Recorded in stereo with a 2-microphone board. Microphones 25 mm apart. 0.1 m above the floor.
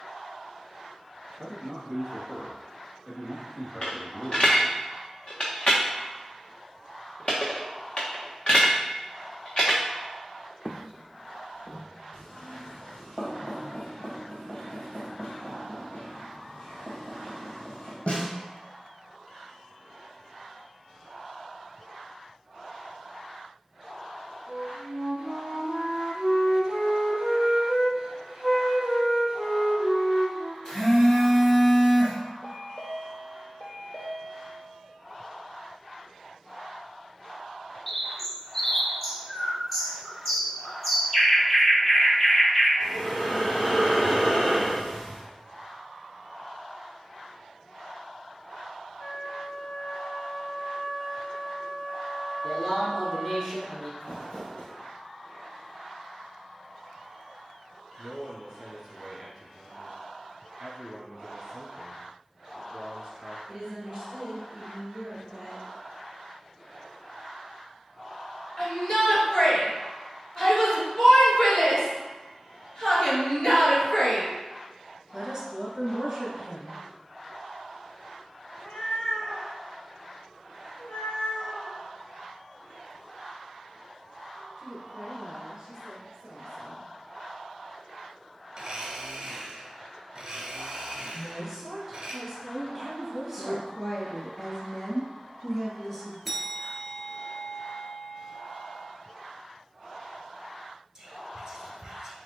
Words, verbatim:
Had it not been for her, I do not think I could have lived. The alarm of the nation unequal. No one will send us away empty-handed. Everyone will give us something. It is understood even here that I'm not afraid. I was born for this. I am not afraid. Let us go up and worship him. Are quieted as men who have listened.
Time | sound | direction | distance
1.4 | a man speaking | 15° left (ahead or behind) | 1.3 m
3.8 | a dropped coin | 40° left (ahead or behind) | 1.3 m
10.7 | footsteps | 20° right (ahead or behind) | 0.5 m
12.1 | knocking | 50° left (ahead or behind) | 1.8 m
18.1 | a snare drum | 60° left (ahead or behind) | 1.4 m
24.5 | a flute | 30° right (ahead or behind) | 0.8 m
30.6 | a phone buzzing | 25° left (ahead or behind) | 1.7 m
32.4 | a chime | 60° left (ahead or behind) | 1.0 m
37.9 | a bird | 10° left (ahead or behind) | 0.9 m
42.8 | breathing | 20° left (ahead or behind) | 1.9 m
49.0 | a flute | 40° left (ahead or behind) | 1.1 m
52.4 | a man speaking | 10° left (ahead or behind) | 1.3 m
54.0 | crumpling | 45° left (ahead or behind) | 1.2 m
58.0 | a man speaking | 20° right (ahead or behind) | 1.4 m
63.5 | a woman speaking | 20° right (ahead or behind) | 1.7 m
68.6 | a shout | 35° left (ahead or behind) | 1.9 m
75.1 | a woman speaking | 25° right (ahead or behind) | 1.2 m
78.5 | a cat meowing | 45° left (ahead or behind) | 1.0 m
84.6 | a woman speaking | 20° right (ahead or behind) | 1.2 m
88.6 | a blender | 35° right (ahead or behind) | 0.9 m
91.1 | a woman speaking | 10° right (ahead or behind) | 1.5 m
93.4 | a woman speaking | 15° left (ahead or behind) | 1.4 m
96.2 | a bell | centre (ahead or behind) | 0.7 m
101.0 | whispering | 20° right (ahead or behind) | 1.4 m